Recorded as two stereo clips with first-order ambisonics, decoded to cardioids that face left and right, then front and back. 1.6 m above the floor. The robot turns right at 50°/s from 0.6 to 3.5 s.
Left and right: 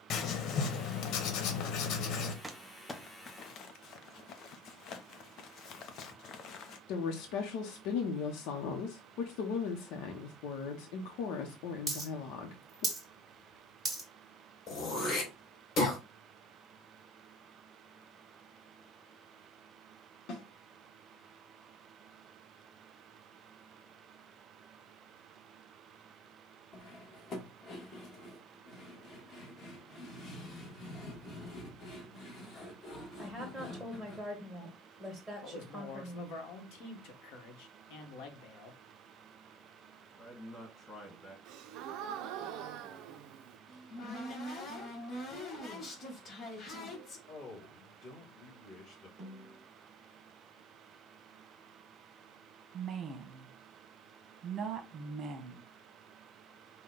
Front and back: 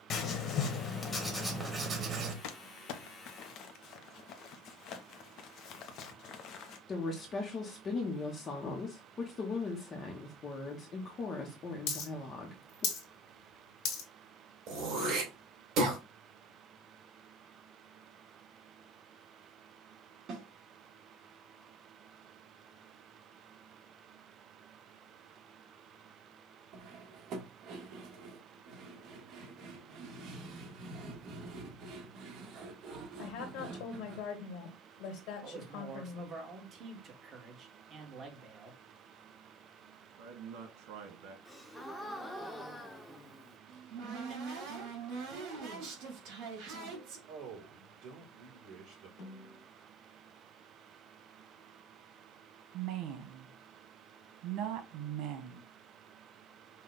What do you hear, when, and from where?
0.1 s writing: 40° left, 1.0 m; by 2.3 s 130° left, 1.0 m
2.4 s crumpling: 10° right, 0.6 m; by 6.8 s 40° left, 0.6 m
6.9 s a woman speaking: 65° left, 0.8 m
11.9 s a dropped coin: 5° right, 2 m
14.7 s throat clearing: 135° left, 3 m
20.3 s a snare drum: 120° left, 2.5 m
26.7 s cutlery clinking: 145° left, 1.2 m
33.2 s a woman speaking: 5° right, 1.8 m
35.4 s a man speaking: 115° left, 1.3 m
40.1 s a man speaking: 170° left, 1.7 m
41.5 s a gasp: 80° right, 0.6 m
43.7 s a cupboard door: 150° left, 2.5 m
47.3 s a man speaking: 135° left, 3 m
49.2 s a snare drum: 25° right, 1.8 m
52.7 s a woman speaking: 150° right, 0.9 m